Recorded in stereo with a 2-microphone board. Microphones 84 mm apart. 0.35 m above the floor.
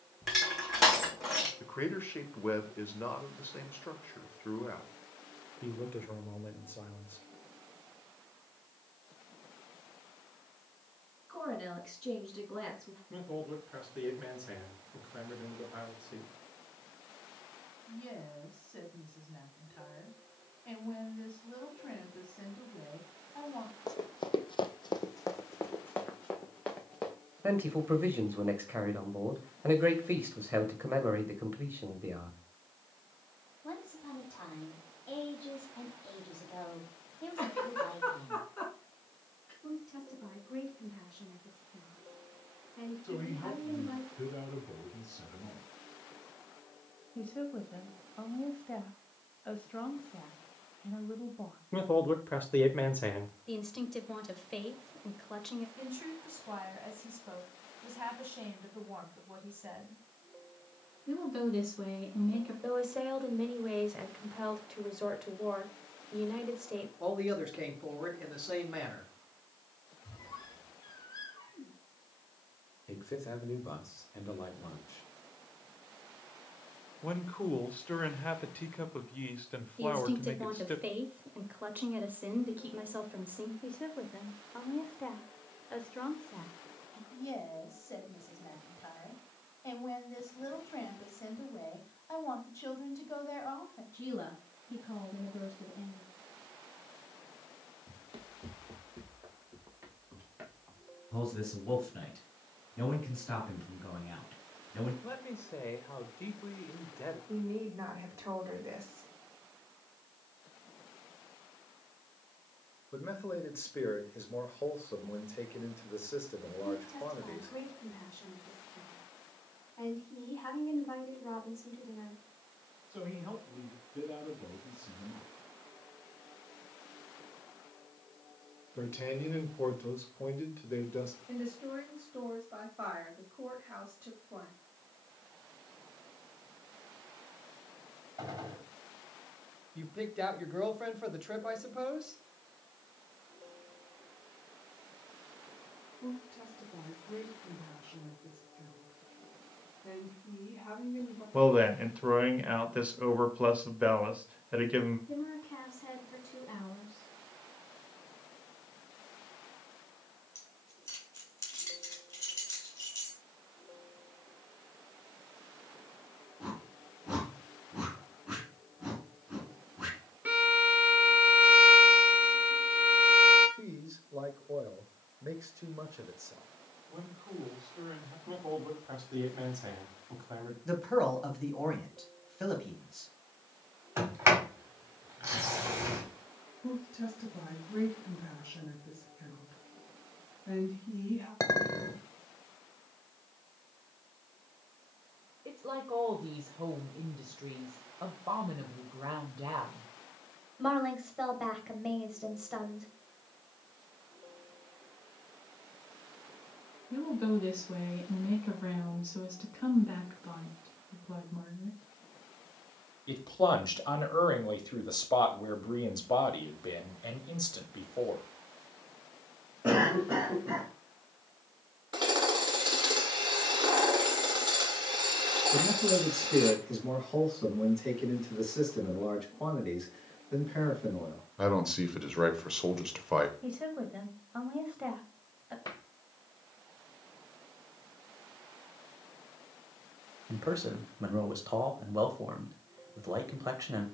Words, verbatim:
The crater-shaped web is not of the same structure throughout. He looked at her a moment in silence. Coronel exchanged a glance with... Goldwick pressed the ape-man's hand and clambered into the pilot's seat. Yes, said Missus McIntyre. And when this little tramp is sent away, I want... Plentiful provisions were next carried on board, and a great feast was held to commemorate the completion of the ark. Once upon a time, ages and ages ago, there was a good white man. Both testify great compassion at this point. And so he helped them put out a boat and set him off. He took with him only a staff, a strong staff, and a little bar. Smith Oldwick pressed the ape-man's hand. The instinctive want of faith and clutching it. In truth, the squire, as he spoke, was half ashamed of the warmth of what he said. We will go this way and make up. Though assailed in many ways and compelled to resort to war, the United States... All the others came forward in the same manner. Take Fifth Avenue bus and a light lunch. When cool, stir in half a teacup of yeast and flour to make it stiff. The instinctive want of faith and clutching at a sin to keep myself from sinking. He took with him only a staff, a strong staff. Yes, said Missus McIntyre. And when this little tramp is sent away, I want the children to go there often. Sheila, he called in a burst of anger. Calls this a wolf night. No one can stop him from going out. No one... Let me say how deeply indebted... We need not have told her this. But methylated spirit is more wholesome when taken into the system in large quantities. Great compassion at this point. And he, having invited Robinson to dinner... So he helped me fit out a boat and send him off. D'Artagnan and Porthos pointed to their dust. In destroying stores by fire, the courthouse took flame. You picked out your girlfriend for the trip, I suppose? Both testified great compassion at this account. And he, having been... Well then, in throwing out this overplus of ballast, had it given... Simmer a calf's head for two hours. Makes too much of itself. When cool, stir in... Goldwick pressed the ape-man's hand and clambered... The Pearl of the Orient, Philippines. Both testified great compassion at this account. And he... It's like all these home industries, abominably ground down. Marlanx fell back amazed and stunned. We will go this way and make a round so as to come back upon it, replied Margaret. It plunged unerringly through the spot where Brienne's body had been an instant before. The methylated spirit is more wholesome when taken into the system in large quantities than paraffin oil. I don't see if it is right for soldiers to fight. He took with him only a staff. A In person, Monroe was tall and well-formed, with light complexion and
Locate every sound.
0.2 s crushing: centre (ahead or behind), 3.5 m
1.6 s a man speaking: 25° left (ahead or behind), 1.1 m
5.6 s a man speaking: 25° left (ahead or behind), 1.0 m
11.3 s a woman speaking: 5° left (ahead or behind), 3.5 m
13.1 s a man speaking: 10° right (ahead or behind), 4 m
17.9 s a woman speaking: 15° left (ahead or behind), 3 m
23.9 s running footsteps: 45° left (ahead or behind), 0.9 m; by 27.1 s 10° left (ahead or behind), 2 m
27.4 s a man speaking: 25° right (ahead or behind), 1.3 m
33.6 s a woman speaking: 20° left (ahead or behind), 2.5 m
37.4 s a giggle: 20° left (ahead or behind), 2 m
39.6 s a woman speaking: 5° right (ahead or behind), 4 m
43.0 s a man speaking: 30° left (ahead or behind), 3.5 m
47.1 s a woman speaking: 15° left (ahead or behind), 1.4 m
51.7 s a man speaking: 20° left (ahead or behind), 0.9 m
53.5 s a woman speaking: 5° left (ahead or behind), 1.2 m
55.8 s a woman speaking: 20° right (ahead or behind), 3 m
61.1 s a woman speaking: 5° right (ahead or behind), 3.5 m
62.6 s a woman speaking: 5° right (ahead or behind), 1.4 m
67.0 s a man speaking: 10° right (ahead or behind), 3.5 m
70.0 s a squeak: 50° left (ahead or behind), 1.5 m
72.9 s a man speaking: 35° left (ahead or behind), 1.5 m
77.0 s a man speaking: 20° left (ahead or behind), 0.8 m
79.8 s a woman speaking: 20° right (ahead or behind), 1.0 m
83.6 s a woman speaking: 15° left (ahead or behind), 0.9 m
87.1 s a woman speaking: 35° left (ahead or behind), 2.0 m
93.9 s a woman speaking: 25° left (ahead or behind), 3.5 m
97.9 s running footsteps: 70° right (ahead or behind), 1.1 m; by 100.9 s 15° right (ahead or behind), 1.7 m
101.1 s a man speaking: 10° left (ahead or behind), 4 m
105.0 s a man speaking: 30° left (ahead or behind), 1.1 m
107.3 s a woman speaking: 30° right (ahead or behind), 1.9 m
112.9 s a man speaking: 30° left (ahead or behind), 1.4 m
116.6 s a woman speaking: 30° left (ahead or behind), 2.5 m
122.9 s a man speaking: 15° right (ahead or behind), 3 m
128.8 s a man speaking: 30° left (ahead or behind), 1.4 m
131.3 s a woman speaking: 20° right (ahead or behind), 2 m
138.2 s a gunshot: 50° right (ahead or behind), 2.5 m
139.8 s a woman speaking: 5° right (ahead or behind), 1.4 m
146.0 s a woman speaking: 20° left (ahead or behind), 3 m
151.3 s a man speaking: 15° right (ahead or behind), 1.1 m
155.1 s a woman speaking: 30° left (ahead or behind), 3.5 m
160.3 s keys jangling: 35° left (ahead or behind), 2.5 m
166.4 s a whoosh: 10° right (ahead or behind), 2.5 m
170.2 s a violin: 20° right (ahead or behind), 0.9 m
173.6 s a man speaking: 35° right (ahead or behind), 1.0 m
176.9 s a man speaking: 50° right (ahead or behind), 2.0 m
178.3 s a man speaking: 50° right (ahead or behind), 2.0 m
180.7 s a man speaking: 5° left (ahead or behind), 2 m
184.0 s a sliding door: 25° right (ahead or behind), 2 m
186.6 s a woman speaking: 25° left (ahead or behind), 4 m
191.4 s a clink: 35° left (ahead or behind), 0.8 m
195.4 s a woman speaking: 45° right (ahead or behind), 1.1 m
200.6 s a woman speaking: 5° right (ahead or behind), 1.9 m
206.9 s a woman speaking: 20° left (ahead or behind), 3.5 m
213.1 s a man speaking: 50° left (ahead or behind), 1.2 m
219.6 s a cough: 20° right (ahead or behind), 2 m
221.9 s hammering: 60° right (ahead or behind), 1.9 m
225.5 s a man speaking: 5° left (ahead or behind), 3 m
231.4 s a man speaking: 5° right (ahead or behind), 1.0 m
233.4 s a woman speaking: 10° right (ahead or behind), 1.9 m
235.7 s a cupboard door: 50° left (ahead or behind), 1.0 m
240.3 s a man speaking: 40° right (ahead or behind), 1.3 m